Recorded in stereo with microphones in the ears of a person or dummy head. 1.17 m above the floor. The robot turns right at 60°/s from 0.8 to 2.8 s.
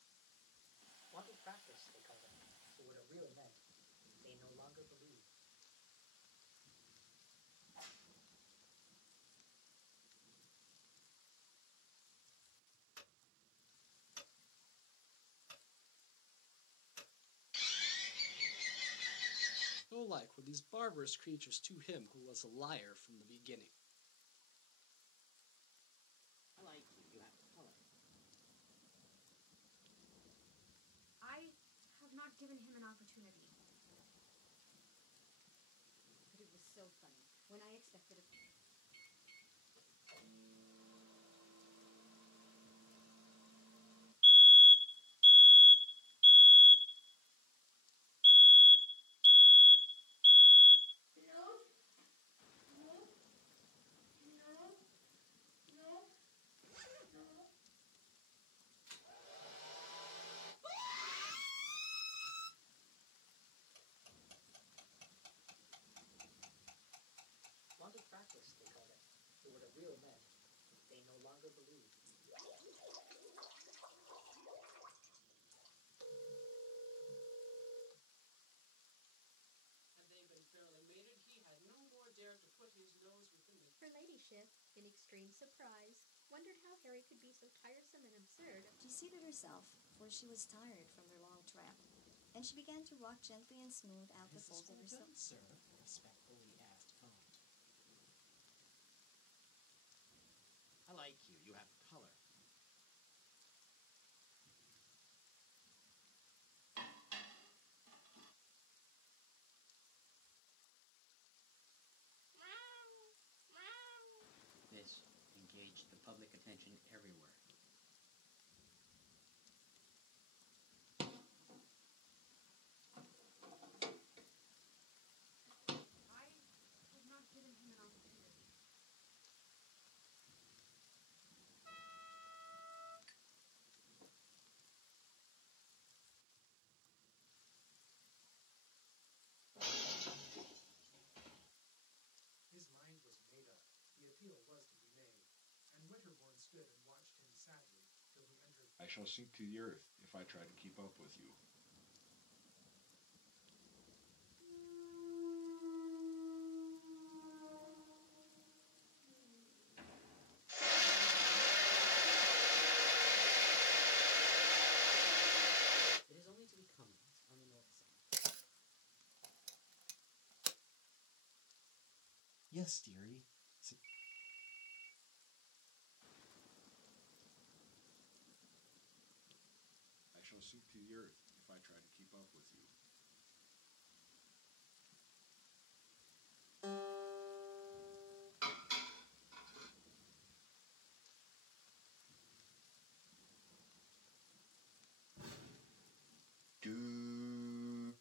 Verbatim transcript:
Wanting practice, they called it, but what it really meant, they no longer believed. So alike were these barbarous creatures to him who was a liar from the beginning. I like you, you have to tell him. I have not given him an opportunity. But it was so funny when I expected a... Wanted practice, they called it, but what it really meant, they no longer believed. Had they been fairly mated, he had no more dared to put his nose within it. Her ladyship, in extreme surprise, wondered how Harry could be so tiresome and absurd. She seated herself, for she was tired from their long tramp, and she began to rock gently and smooth out the folds of her silk. Sir, respectfully asked Holmes. I like you. You have color. This engaged the public attention everywhere. I have not given him an opportunity. His mind was made up. The appeal was to be made, and Winterbourne stood and watched him sadly till he entered. I shall sink to the earth if I try to keep up with you. It is only to be commoners on the north side. Yes, dearie. S I shall sink to the earth if I try to keep up with you. Do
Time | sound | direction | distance
1.1 | a man speaking | 170° left | 1.9 m
7.6 | a crack | 65° right (ahead or behind) | 1.4 m
13.0 | a clunk | 80° right | 3 m
17.5 | a bird | 5° left (ahead or behind) | 1.5 m
19.9 | a man speaking | 50° left (ahead or behind) | 0.5 m
26.6 | a man speaking | 15° left (ahead or behind) | 0.7 m
31.2 | a woman speaking | 80° right | 1.5 m
36.3 | a woman speaking | 5° right (ahead or behind) | 1.1 m
38.3 | a microwave | 85° right | 1.8 m
44.2 | a fire alarm | 35° right (ahead or behind) | 3 m
51.2 | a child speaking | 60° right (ahead or behind) | 1.7 m
56.6 | a zipper | 40° right (ahead or behind) | 0.8 m
58.9 | a hair dryer | 75° right (ahead or behind) | 3.5 m
60.6 | a scream | 15° right (ahead or behind) | 1.5 m
63.8 | cutlery clinking | 80° right | 3 m
67.8 | a man speaking | 80° right | 2.5 m
72.1 | dripping | 60° right (ahead or behind) | 2.5 m
76.0 | a phone ringing | 75° right (ahead or behind) | 1.4 m
80.0 | a woman speaking | 80° right | 3 m
83.8 | a woman speaking | 50° right (ahead or behind) | 0.9 m
88.8 | a woman speaking | 20° left (ahead or behind) | 0.6 m
94.1 | a woman speaking | 45° left (ahead or behind) | 0.8 m
100.9 | a man speaking | 10° left (ahead or behind) | 0.9 m
106.8 | dishes clattering | 65° right (ahead or behind) | 0.8 m
112.3 | a cat meowing | 50° right (ahead or behind) | 0.7 m
114.7 | a man speaking | 10° right (ahead or behind) | 1.0 m
121.0 | a rattle | 25° right (ahead or behind) | 0.6 m
126.1 | a woman speaking | 40° right (ahead or behind) | 3 m
131.7 | a trumpet | 80° right | 3 m
133.1 | tapping | 55° right (ahead or behind) | 3.5 m
139.6 | breaking glass | 30° right (ahead or behind) | 1.7 m
142.5 | a man speaking | 80° right | 2.5 m
148.8 | a man speaking | 5° right (ahead or behind) | 1.2 m
154.4 | a clunk | 35° right (ahead or behind) | 2 m
160.5 | a scream | 10° right (ahead or behind) | 1.5 m
166.1 | a man speaking | 15° left (ahead or behind) | 0.9 m
168.1 | a camera shutter | 75° right (ahead or behind) | 0.5 m
172.5 | a man speaking | 40° left (ahead or behind) | 0.9 m
173.8 | a ringtone | 80° right | 0.8 m
180.1 | a man speaking | 55° right (ahead or behind) | 0.8 m
186.6 | a guitar | 15° right (ahead or behind) | 0.7 m
188.4 | dishes clattering | 80° right | 1.8 m
195.2 | an explosion | 80° right | 3 m
196.6 | singing | 55° right (ahead or behind) | 1.8 m